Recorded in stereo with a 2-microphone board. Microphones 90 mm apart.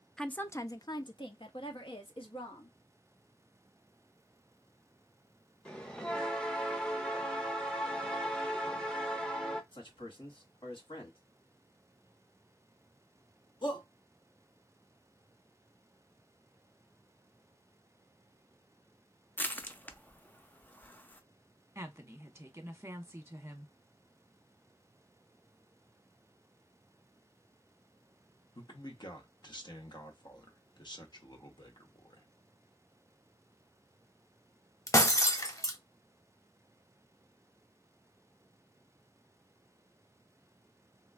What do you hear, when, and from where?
0.2 s a woman speaking: 5° left (ahead or behind), 0.5 m; by 2.7 s 75° left (ahead or behind), 1.7 m
5.7 s a bell: 10° left (ahead or behind), 0.9 m
9.7 s a man speaking: 65° left (ahead or behind), 2 m
13.6 s a shout: 55° left (ahead or behind), 1.5 m
19.4 s crushing: 20° left (ahead or behind), 0.6 m
21.8 s a woman speaking: 25° right (ahead or behind), 1.0 m
28.6 s a man speaking: 55° left (ahead or behind), 1.3 m
34.9 s breaking glass: 35° left (ahead or behind), 0.9 m